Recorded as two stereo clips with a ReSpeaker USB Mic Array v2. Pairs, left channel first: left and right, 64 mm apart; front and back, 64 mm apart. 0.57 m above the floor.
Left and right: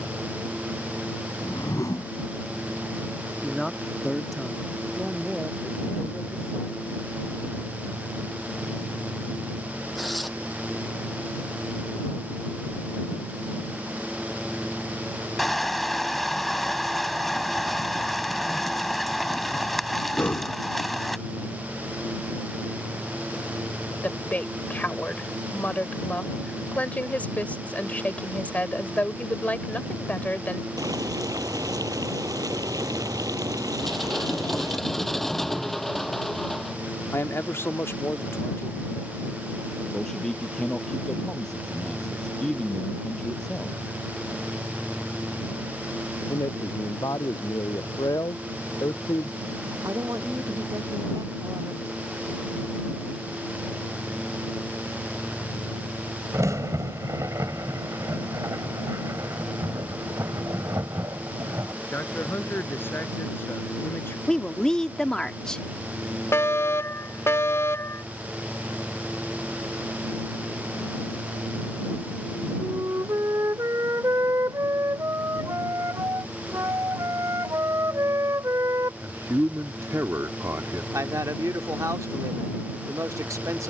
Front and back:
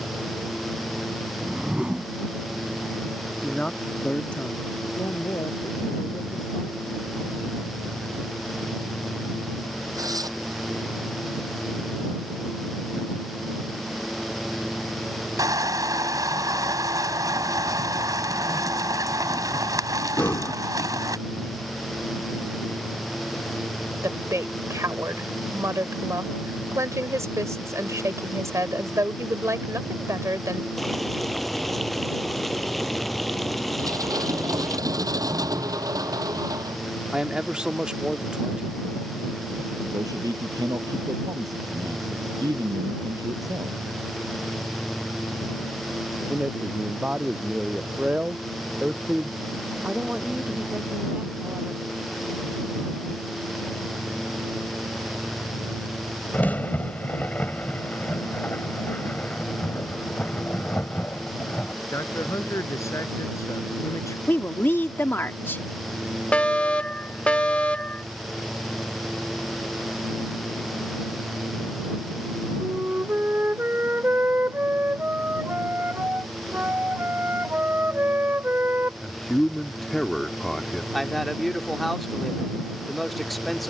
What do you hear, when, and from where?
1.4 s a whoosh: 105° left
3.4 s a man speaking: 10° left
5.0 s a woman speaking: 10° right
9.9 s tearing paper: straight behind
15.4 s crushing: straight behind
20.2 s breathing: 50° left
24.0 s a woman speaking: 155° left
30.8 s boiling: 90° right
33.8 s dishes clattering: 175° left
37.1 s a man speaking: 110° left
39.8 s a man speaking: 170° left
46.3 s a man speaking: 110° left
49.8 s a woman speaking: 115° right
56.3 s a crack: 60° right
61.9 s a man speaking: 35° left
64.3 s a woman speaking: 20° left
66.3 s a fire alarm: 65° left
72.6 s a flute: 125° right
79.0 s a man speaking: 85° right
80.9 s a man speaking: 90° right